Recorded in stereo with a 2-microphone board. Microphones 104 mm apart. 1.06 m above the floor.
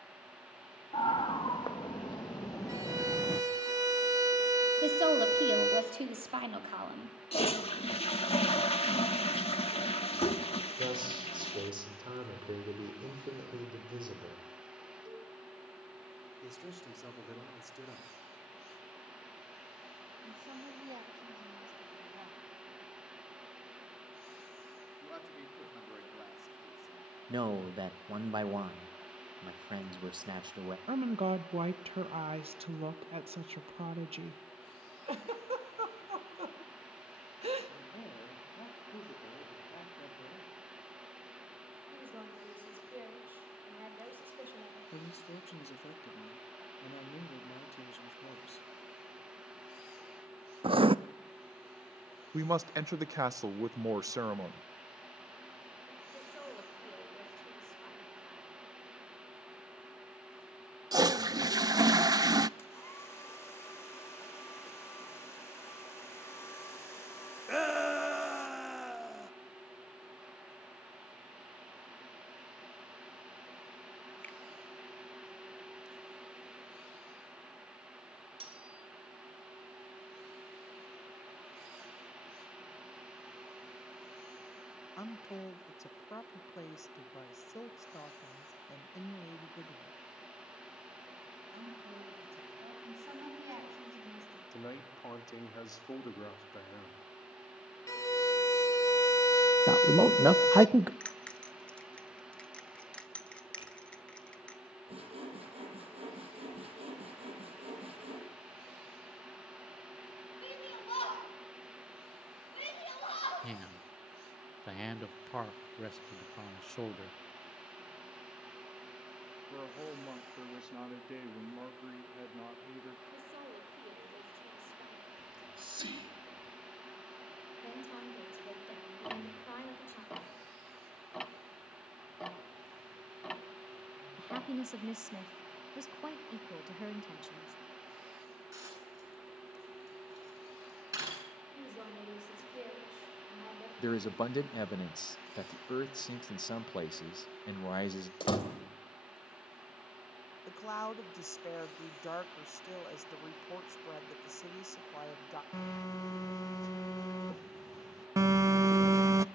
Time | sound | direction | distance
0.9 | a scream | 60° left (ahead or behind) | 2.5 m
2.7 | a violin | 35° right (ahead or behind) | 3.5 m
4.8 | a woman speaking | 60° right (ahead or behind) | 2.5 m
7.3 | a toilet flushing | 70° left (ahead or behind) | 1.1 m
10.8 | a man speaking | 50° right (ahead or behind) | 3.5 m
15.1 | a cowbell | 50° right (ahead or behind) | 5 m
16.4 | a man speaking | centre (ahead or behind) | 2.5 m
20.2 | a woman speaking | 40° right (ahead or behind) | 1.9 m
25.0 | a man speaking | centre (ahead or behind) | 2.5 m
27.3 | a man speaking | 45° right (ahead or behind) | 1.1 m
30.9 | a woman speaking | 70° right (ahead or behind) | 0.7 m
35.1 | a giggle | 75° right (ahead or behind) | 2 m
37.7 | a man speaking | 50° left (ahead or behind) | 2 m
41.9 | a woman speaking | 20° right (ahead or behind) | 6 m
44.9 | a man speaking | 80° left | 1.2 m
50.6 | writing | 60° right (ahead or behind) | 0.6 m
52.3 | a man speaking | 35° right (ahead or behind) | 0.6 m
56.1 | a woman speaking | 5° left (ahead or behind) | 4 m
60.9 | a toilet flushing | 40° right (ahead or behind) | 0.5 m
62.6 | a hair dryer | 25° left (ahead or behind) | 3.5 m
67.5 | a shout | centre (ahead or behind) | 1.5 m
74.2 | a finger snap | 15° left (ahead or behind) | 1.7 m
78.4 | cutlery clinking | 65° right (ahead or behind) | 2.5 m
85.0 | a woman speaking | 30° left (ahead or behind) | 0.8 m
91.5 | a woman speaking | 80° right | 8.5 m
92.8 | a woman speaking | 30° right (ahead or behind) | 8.5 m
94.5 | a man speaking | 35° left (ahead or behind) | 1.6 m
97.9 | a violin | 30° left (ahead or behind) | 0.8 m
99.7 | a man speaking | 20° right (ahead or behind) | 0.6 m
101.0 | a bell | 10° left (ahead or behind) | 1.5 m
103.6 | a finger snap | 55° left (ahead or behind) | 4.5 m
104.9 | sawing | 75° right (ahead or behind) | 7.5 m
110.4 | a shout | 65° left (ahead or behind) | 6 m
113.4 | a man speaking | 5° left (ahead or behind) | 0.6 m
119.5 | a man speaking | 10° right (ahead or behind) | 1.2 m
123.1 | a woman speaking | 70° right (ahead or behind) | 3 m
125.2 | whispering | 50° right (ahead or behind) | 2.5 m
127.6 | a woman speaking | 20° left (ahead or behind) | 5 m
129.0 | ticking | 5° left (ahead or behind) | 1.3 m
134.2 | a woman speaking | 5° right (ahead or behind) | 1.2 m
138.5 | dishes clattering | 30° right (ahead or behind) | 9 m
141.5 | a woman speaking | 10° right (ahead or behind) | 6 m
143.8 | a man speaking | 45° left (ahead or behind) | 0.7 m
148.2 | a door slam | 55° left (ahead or behind) | 3 m
150.5 | a woman speaking | 30° left (ahead or behind) | 0.6 m
155.5 | a phone buzzing | 35° left (ahead or behind) | 1.2 m
158.2 | a phone buzzing | 30° right (ahead or behind) | 0.6 m